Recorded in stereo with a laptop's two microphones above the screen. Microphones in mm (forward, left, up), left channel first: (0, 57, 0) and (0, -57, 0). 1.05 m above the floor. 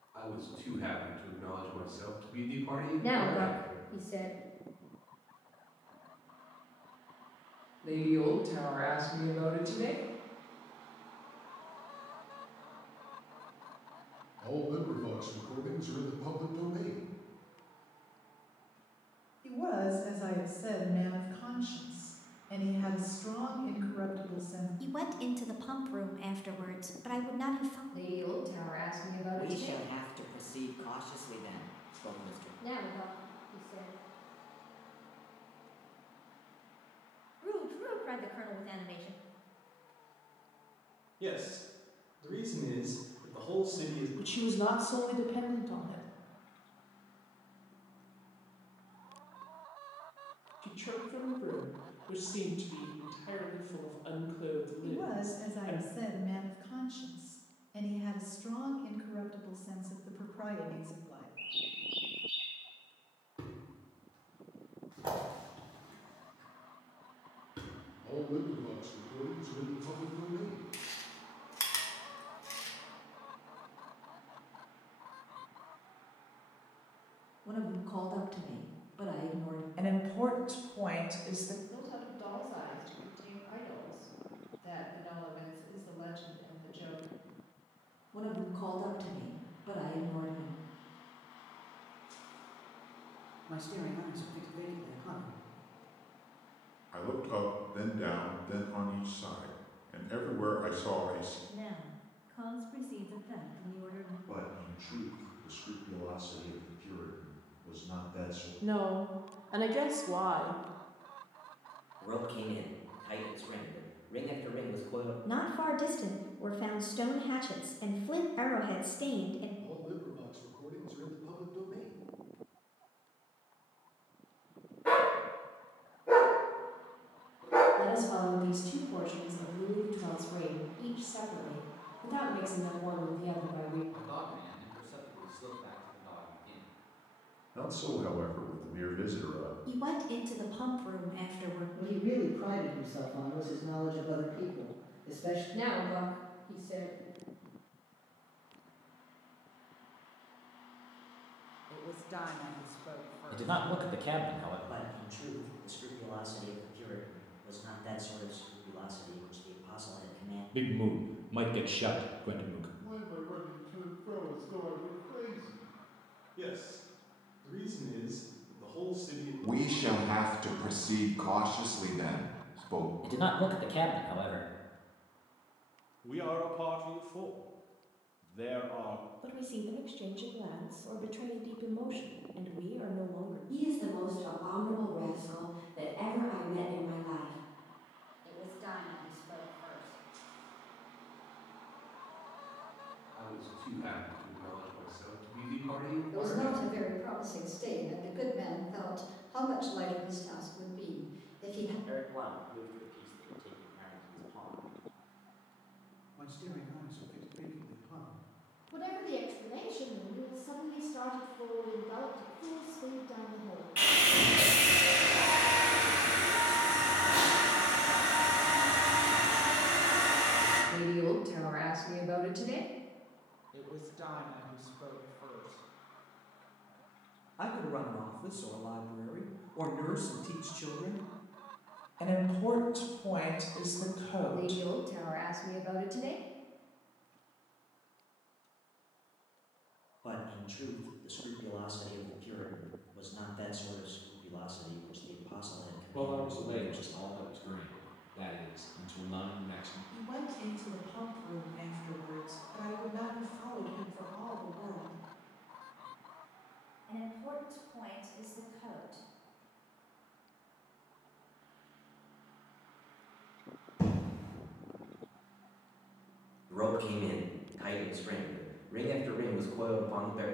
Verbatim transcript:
I was too happy to acknowledge myself to be the party. Now, Buck, he said. Lady Oldtower asked me about it today. All LibriVox recordings are in the public domain. He was, as I have said, a man of conscience, and he had a strong, incorruptible sense. He went into the pump room afterwards, but I would not have found. Lady Oldtower asked me about it today. We shall have to proceed cautiously then, spoke Mister Now, he said. True, true, cried the Colonel with animation. Yes, the reason is that the whole city is... But she was not solely dependent on it. She choked from the room, which seemed to be entirely full of unclothed limbs. He was, as I have said, a man of conscience, and he had a strong, incorruptible sense of the proprieties of life. All LibriVox recordings are in the public domain. One of them called up to me, but I ignored it. An important point is that built out of doll's eyes to contain idols. That, in all events, is the legend and the joke. One of them called up to me, but I ignored him. My staring eyes are fixed vacantly upon him. I looked up, then down, then on each side, and everywhere I saw a... Now, cause precedes effect in the order of... But in truth, the scrupulosity of the Puritan was not that sort. No, and I guess why. Rope came in, tight and strained. Ring after ring was coiled up. Not far distant were found stone hatchets and flint arrowheads stained and... All LibriVox recordings are in the public domain. Let us follow these two portions of Louis the twelfth's reign, each separately, without mixing them one with the other by reading. The dogman imperceptibly slipped back to the dog again. Not so, however, with the mere visitor of. He went into the pump room afterward. What he really prided himself on was his knowledge of other people, especially... Now, Buck, he said. It was Dinah who spoke first. He did not look at the cabinet, however. But in truth, the scrupulosity of the Puritan was not that sort of scrupulosity which the apostle had commanded. Big move. Might get shot, Quentin Mook. When by running to and fro as though I were crazy. Yes. The reason is that the whole city... We shall have to proceed cautiously then, spoke. He did not look at the cabinet, however. We are a party of four. There are... But we see them exchange a glance or betray a deep emotion, and we are no longer. He is the most abominable rascal that ever I met in my life. It was Dinah who spoke first. I was too happy to acknowledge myself to be the party. It was not a very promising state, and the good man felt how much lighter his task would be if he had... Eric Blount moved to a piece that had taken Harrington's palm. My staring eyes were fixed vacantly upon him. Whatever the explanation, the mule suddenly started forward and galloped at full speed down the hill. Lady Oldtower asked me about it today. It was Dinah who spoke first. I could run an office or a library, or nurse and teach children. An important point is the code. Lady Oldtower asked me about it today. But in truth, the scrupulosity of the Puritan was not that sort of scrupulosity which the apostle had commanded. Twelve hours away was just all that was green. That is, until nine next. He went into the pump room afterwards, but I would not have followed him for all the world. An important point is the code. The rope came in, tight and strained. Ring after ring was coiled upon the bear.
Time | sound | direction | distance
0.1 | a man speaking | 15° right (ahead or behind) | 1.5 m
3.0 | a woman speaking | 20° left (ahead or behind) | 1.0 m
7.8 | a woman speaking | 25° right (ahead or behind) | 1.6 m
14.4 | a man speaking | 35° right (ahead or behind) | 1.7 m
19.4 | a woman speaking | 15° left (ahead or behind) | 1.8 m
24.8 | a woman speaking | centre (ahead or behind) | 0.7 m
27.9 | a woman speaking | 40° left (ahead or behind) | 1.6 m
29.3 | a man speaking | 60° left (ahead or behind) | 0.5 m
32.6 | a woman speaking | 40° left (ahead or behind) | 0.5 m
37.4 | a woman speaking | 10° left (ahead or behind) | 0.5 m
41.2 | a man speaking | 55° right (ahead or behind) | 1.3 m
44.2 | a woman speaking | 70° left (ahead or behind) | 0.6 m
50.6 | a woman speaking | 70° left (ahead or behind) | 0.9 m
54.8 | a woman speaking | 5° left (ahead or behind) | 0.9 m
61.4 | a bird | 40° left (ahead or behind) | 0.7 m
63.4 | a thud | 40° right (ahead or behind) | 0.8 m
68.0 | a man speaking | 25° left (ahead or behind) | 1.0 m
70.7 | chewing | 25° left (ahead or behind) | 0.7 m
77.5 | a woman speaking | 5° left (ahead or behind) | 1.4 m
79.8 | a woman speaking | 10° right (ahead or behind) | 0.7 m
81.6 | a woman speaking | 65° left (ahead or behind) | 1.4 m
88.1 | a woman speaking | 60° left (ahead or behind) | 1.6 m
93.5 | a man speaking | 35° right (ahead or behind) | 0.9 m
96.9 | a man speaking | 15° left (ahead or behind) | 0.9 m
101.5 | a woman speaking | 10° right (ahead or behind) | 0.7 m
104.3 | a man speaking | 25° right (ahead or behind) | 1.3 m
108.6 | a woman speaking | 30° right (ahead or behind) | 0.6 m
112.0 | a man speaking | 65° left (ahead or behind) | 1.0 m
115.2 | a woman speaking | 45° left (ahead or behind) | 0.6 m
119.6 | a man speaking | 10° right (ahead or behind) | 1.3 m
124.8 | a dog barking | 10° left (ahead or behind) | 0.7 m
127.8 | a woman speaking | 55° left (ahead or behind) | 1.4 m
133.9 | a man speaking | 60° left (ahead or behind) | 1.4 m
137.6 | a man speaking | 25° right (ahead or behind) | 0.6 m
139.7 | a woman speaking | 40° right (ahead or behind) | 1.4 m
141.8 | a man speaking | 75° right (ahead or behind) | 1.2 m
145.5 | a woman speaking | 50° right (ahead or behind) | 0.8 m
151.7 | a woman speaking | 20° left (ahead or behind) | 0.6 m
153.3 | a man speaking | 40° right (ahead or behind) | 0.5 m
154.7 | a man speaking | 25° right (ahead or behind) | 1.0 m
160.5 | a man speaking | 55° right (ahead or behind) | 0.6 m
162.8 | a man speaking | 85° right | 1.7 m
166.4 | a man speaking | 25° right (ahead or behind) | 1.1 m
169.4 | a man speaking | 45° right (ahead or behind) | 0.8 m
173.0 | a man speaking | 60° left (ahead or behind) | 0.5 m
176.0 | a man speaking | 5° left (ahead or behind) | 0.5 m
179.2 | a woman speaking | 60° right (ahead or behind) | 0.6 m
183.5 | a woman speaking | 40° right (ahead or behind) | 1.8 m
188.2 | a woman speaking | 25° right (ahead or behind) | 1.7 m
193.2 | a man speaking | 25° right (ahead or behind) | 1.5 m
196.1 | a woman speaking | centre (ahead or behind) | 1.4 m
201.9 | a man speaking | 45° right (ahead or behind) | 1.0 m
206.2 | a man speaking | 15° left (ahead or behind) | 1.1 m
208.7 | a woman speaking | 55° left (ahead or behind) | 0.7 m
213.8 | sawing | 15° right (ahead or behind) | 1.5 m
220.7 | a woman speaking | 10° right (ahead or behind) | 1.8 m
223.5 | a woman speaking | 30° right (ahead or behind) | 0.6 m
227.4 | a man speaking | 20° left (ahead or behind) | 0.7 m
232.0 | a woman speaking | 60° left (ahead or behind) | 0.8 m
234.3 | a woman speaking | 25° right (ahead or behind) | 0.7 m
240.0 | a man speaking | 60° left (ahead or behind) | 1.0 m
245.9 | a man speaking | 55° left (ahead or behind) | 1.5 m
249.9 | a woman speaking | 5° right (ahead or behind) | 1.9 m
256.9 | a woman speaking | 60° right (ahead or behind) | 1.1 m
263.8 | an explosion | 25° left (ahead or behind) | 1.0 m
266.5 | a man speaking | 25° right (ahead or behind) | 0.9 m